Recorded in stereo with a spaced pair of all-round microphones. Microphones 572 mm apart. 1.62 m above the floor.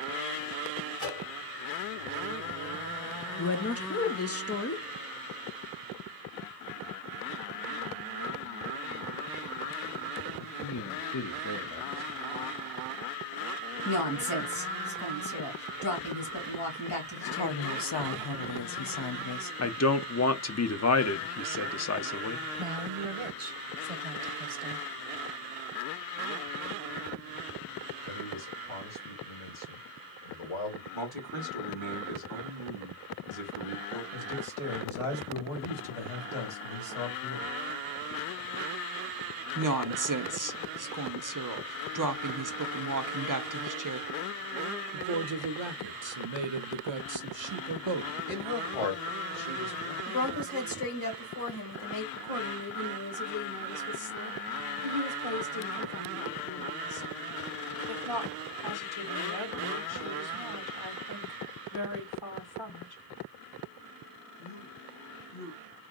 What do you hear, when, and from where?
1.0 s a bell: 85° left, 1.9 m
3.4 s a woman speaking: 25° left (ahead or behind), 0.5 m
10.3 s a man speaking: 35° left (ahead or behind), 0.7 m
13.8 s a woman speaking: 30° left (ahead or behind), 2.5 m
17.3 s a woman speaking: 45° left (ahead or behind), 0.8 m
19.6 s a man speaking: 30° left (ahead or behind), 0.6 m
22.6 s a woman speaking: 65° right (ahead or behind), 0.9 m
28.0 s a man speaking: 60° left (ahead or behind), 1.6 m
30.9 s a man speaking: 40° left (ahead or behind), 2 m
34.1 s a man speaking: 65° left (ahead or behind), 1.8 m
39.5 s a woman speaking: 35° right (ahead or behind), 0.7 m
44.9 s a man speaking: 50° right (ahead or behind), 0.6 m
48.3 s a man speaking: 65° left (ahead or behind), 1.7 m
50.0 s a woman speaking: 35° left (ahead or behind), 2.5 m
52.1 s a woman speaking: 30° left (ahead or behind), 1.5 m
57.9 s a woman speaking: 40° left (ahead or behind), 2 m
64.4 s a man speaking: 75° left (ahead or behind), 2 m